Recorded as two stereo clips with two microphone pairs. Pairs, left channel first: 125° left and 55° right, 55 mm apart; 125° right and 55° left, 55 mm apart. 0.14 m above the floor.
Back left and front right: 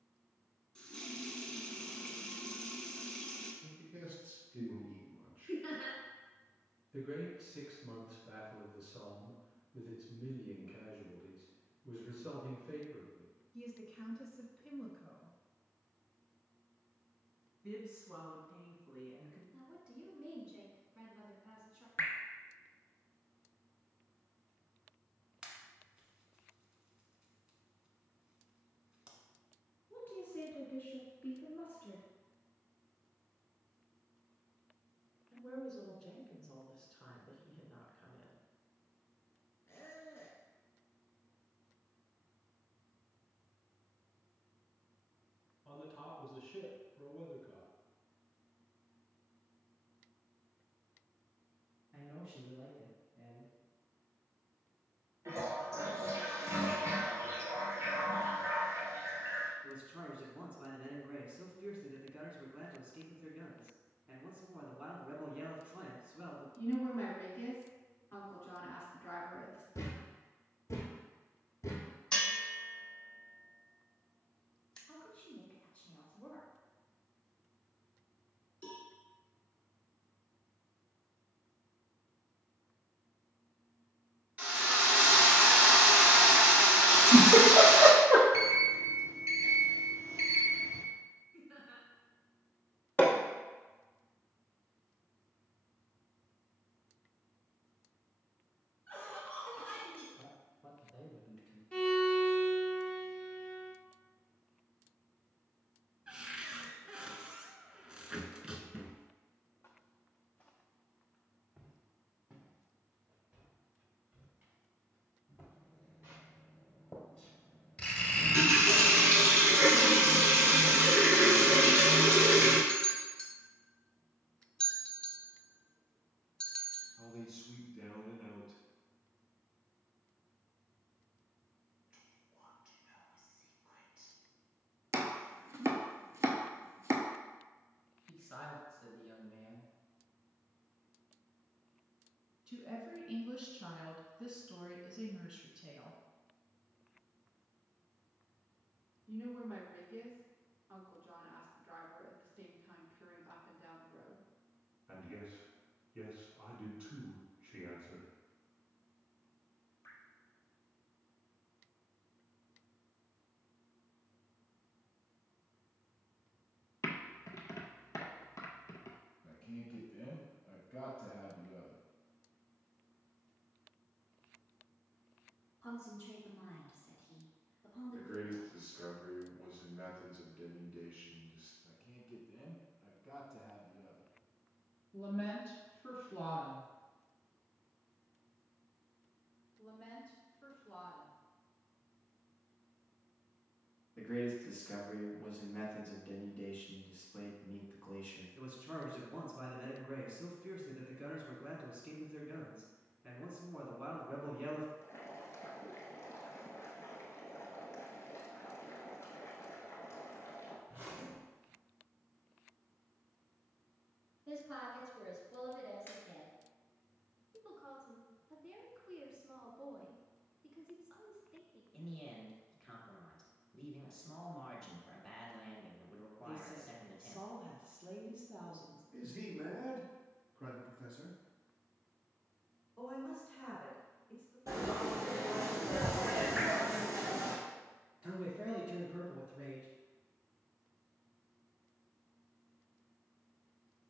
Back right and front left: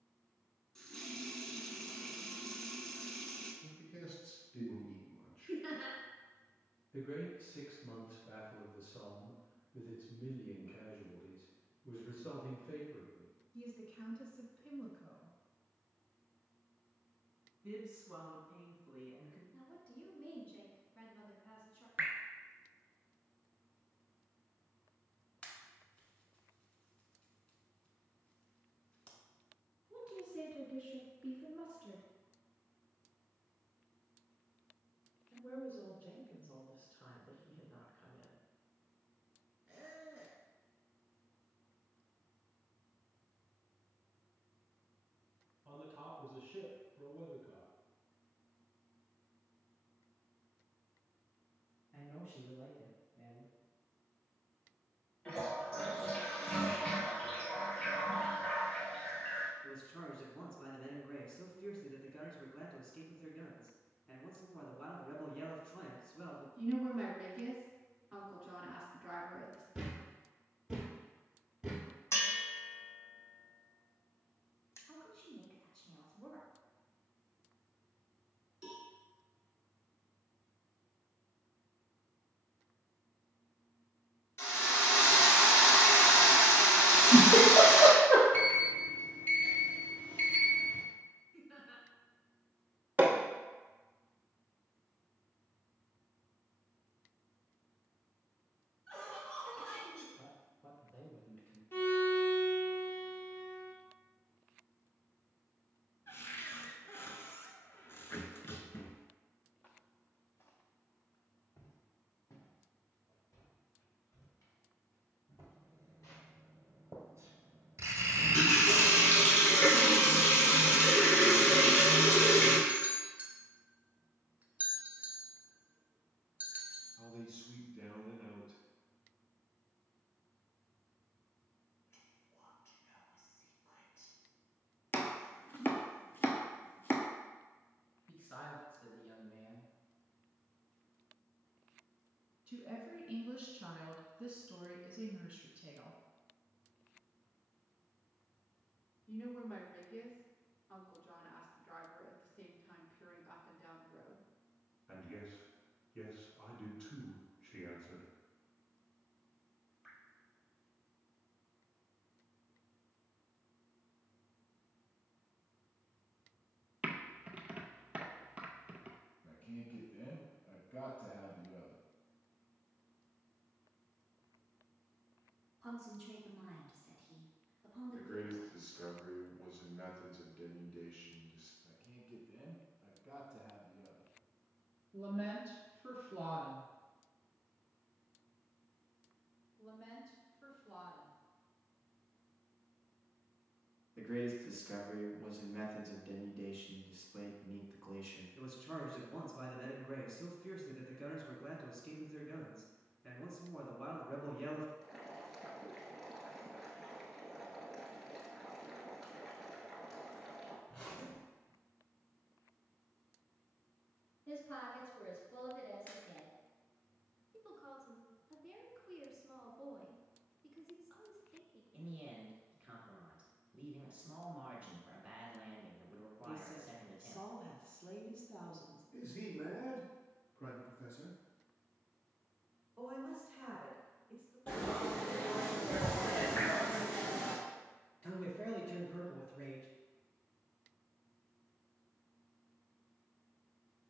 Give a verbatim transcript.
But the guests didn't eat much. The great six months' battle of the Somme, with its million casualties, was resulting favorably. He is the Countess of Pimlico. Bibbs swallowed painfully and... Con- now what do you mean, Jake? Grandmother has charge. What do you say to a dish of beef and mustard? And where was old Jenkins all this time that he had not come in? On the top was a ship for a weathercock. I know she would like it, Ed. It was charged at once by the men in gray, so fiercely that the gunners were glad to escape with their guns. And once more the wild rebel yell of triumph swelled the... Do you know where my rig is? Uncle John asked the driver of the... How could she make that channel's work? but, but they wouldn't... How they sweep down and out. Do you want to know a secret? Keep silent, said the young man. To every English child, this story is a nursery tale. You know where my rig is? Uncle John asked the driver, at the same time peering up and down the road. And yes, yes, I did too, she answered. I can't get in. I've got to have you out. Concentrate the mind, said he, upon the... The greatest discovery was in methods of denudation. Dis- I can't get in. I've got to have you out. Lament for Flodden. Lament for Flodden. The greatest discovery was in methods of denudation displayed beneath the glacier. It was charged at once by the men in gray, so fiercely that the gunners were glad to escape with their guns. And once more the wild rebel yell of... His pockets were as full of it as his head. People called him a very queer small boy because he was always thinking. In the end, he compromised, leaving a small margin for a bad landing that would require they said, a second attempt. Saul hath slain his thousands. Is he mad? Cried the professor. Oh, I must have it. It's the... Conway fairly turned purple with rage.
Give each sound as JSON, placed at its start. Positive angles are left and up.
{"t": 0.8, "sound": "a running tap", "azimuth_deg": 170, "distance_m": 0.7}
{"t": 3.6, "sound": "a man speaking", "azimuth_deg": -70, "distance_m": 1.5}
{"t": 5.5, "sound": "laughter", "azimuth_deg": 110, "distance_m": 1.3}
{"t": 6.9, "sound": "a man speaking", "azimuth_deg": -125, "distance_m": 2.0}
{"t": 13.5, "sound": "a woman speaking", "azimuth_deg": -160, "distance_m": 1.0}
{"t": 17.6, "sound": "a woman speaking", "azimuth_deg": 0, "distance_m": 1.7}
{"t": 19.5, "sound": "a woman speaking", "azimuth_deg": -105, "distance_m": 1.5}
{"t": 22.0, "sound": "dripping", "azimuth_deg": 95, "distance_m": 0.7}
{"t": 25.4, "sound": "a pop", "azimuth_deg": -100, "distance_m": 0.8}
{"t": 29.9, "sound": "a woman speaking", "azimuth_deg": 105, "distance_m": 1.7}
{"t": 35.3, "sound": "a woman speaking", "azimuth_deg": -160, "distance_m": 1.4}
{"t": 39.7, "sound": "a squeak", "azimuth_deg": 115, "distance_m": 1.5}
{"t": 45.6, "sound": "a man speaking", "azimuth_deg": 60, "distance_m": 1.7}
{"t": 51.9, "sound": "a man speaking", "azimuth_deg": -130, "distance_m": 2.0}
{"t": 55.2, "sound": "a toilet flushing", "azimuth_deg": -65, "distance_m": 1.2}
{"t": 59.6, "sound": "a man speaking", "azimuth_deg": -70, "distance_m": 1.1}
{"t": 66.6, "sound": "a woman speaking", "azimuth_deg": 115, "distance_m": 1.8}
{"t": 69.8, "sound": "a thud", "azimuth_deg": 130, "distance_m": 1.2}
{"t": 72.1, "sound": "a bell", "azimuth_deg": -160, "distance_m": 0.9}
{"t": 74.9, "sound": "a woman speaking", "azimuth_deg": 160, "distance_m": 1.5}
{"t": 78.6, "sound": "a cowbell", "azimuth_deg": 110, "distance_m": 1.4}
{"t": 84.4, "sound": "a drill", "azimuth_deg": -110, "distance_m": 1.8}
{"t": 86.9, "sound": "a giggle", "azimuth_deg": -80, "distance_m": 1.5}
{"t": 88.3, "sound": "a sliding door", "azimuth_deg": -75, "distance_m": 0.7}
{"t": 91.3, "sound": "laughter", "azimuth_deg": -30, "distance_m": 1.6}
{"t": 93.0, "sound": "hammering", "azimuth_deg": 90, "distance_m": 0.9}
{"t": 98.9, "sound": "laughter", "azimuth_deg": 165, "distance_m": 1.8}
{"t": 100.2, "sound": "a man speaking", "azimuth_deg": -145, "distance_m": 1.7}
{"t": 101.7, "sound": "a violin", "azimuth_deg": -160, "distance_m": 0.9}
{"t": 106.1, "sound": "a cupboard door", "azimuth_deg": -120, "distance_m": 0.5}
{"t": 109.6, "sound": "footsteps", "azimuth_deg": 160, "distance_m": 0.7}
{"t": 115.4, "sound": "writing", "azimuth_deg": 60, "distance_m": 1.2}
{"t": 118.2, "sound": "a running tap", "azimuth_deg": -90, "distance_m": 1.7}
{"t": 122.7, "sound": "a bell", "azimuth_deg": 60, "distance_m": 0.7}
{"t": 127.0, "sound": "a man speaking", "azimuth_deg": 25, "distance_m": 1.2}
{"t": 131.9, "sound": "whispering", "azimuth_deg": -115, "distance_m": 2.0}
{"t": 134.9, "sound": "chopping", "azimuth_deg": -75, "distance_m": 0.6}
{"t": 138.1, "sound": "a man speaking", "azimuth_deg": -165, "distance_m": 1.6}
{"t": 142.5, "sound": "a woman speaking", "azimuth_deg": 10, "distance_m": 1.2}
{"t": 149.1, "sound": "a woman speaking", "azimuth_deg": -90, "distance_m": 1.4}
{"t": 154.9, "sound": "a man speaking", "azimuth_deg": -80, "distance_m": 1.7}
{"t": 159.8, "sound": "dripping", "azimuth_deg": 150, "distance_m": 1.3}
{"t": 166.8, "sound": "typing on a keyboard", "azimuth_deg": 115, "distance_m": 0.5}
{"t": 169.2, "sound": "a man speaking", "azimuth_deg": -170, "distance_m": 1.5}
{"t": 175.6, "sound": "a woman speaking", "azimuth_deg": 140, "distance_m": 1.4}
{"t": 177.9, "sound": "a man speaking", "azimuth_deg": -90, "distance_m": 1.6}
{"t": 181.6, "sound": "a man speaking", "azimuth_deg": 15, "distance_m": 1.1}
{"t": 184.9, "sound": "a woman speaking", "azimuth_deg": 100, "distance_m": 1.2}
{"t": 189.6, "sound": "a woman speaking", "azimuth_deg": 160, "distance_m": 1.7}
{"t": 194.0, "sound": "a man speaking", "azimuth_deg": 150, "distance_m": 1.3}
{"t": 198.3, "sound": "a man speaking", "azimuth_deg": -60, "distance_m": 1.2}
{"t": 204.8, "sound": "boiling", "azimuth_deg": 140, "distance_m": 0.9}
{"t": 210.7, "sound": "a zipper", "azimuth_deg": -70, "distance_m": 1.8}
{"t": 214.3, "sound": "a woman speaking", "azimuth_deg": -115, "distance_m": 2.0}
{"t": 215.9, "sound": "a pop", "azimuth_deg": 175, "distance_m": 1.2}
{"t": 217.3, "sound": "a woman speaking", "azimuth_deg": -15, "distance_m": 1.0}
{"t": 221.7, "sound": "a man speaking", "azimuth_deg": 60, "distance_m": 1.1}
{"t": 226.2, "sound": "a woman speaking", "azimuth_deg": -85, "distance_m": 1.1}
{"t": 228.9, "sound": "a man speaking", "azimuth_deg": -115, "distance_m": 1.8}
{"t": 232.8, "sound": "a woman speaking", "azimuth_deg": 95, "distance_m": 1.7}
{"t": 234.5, "sound": "frying", "azimuth_deg": -70, "distance_m": 2.0}
{"t": 236.3, "sound": "dripping", "azimuth_deg": -115, "distance_m": 1.7}
{"t": 238.0, "sound": "a man speaking", "azimuth_deg": -105, "distance_m": 2.0}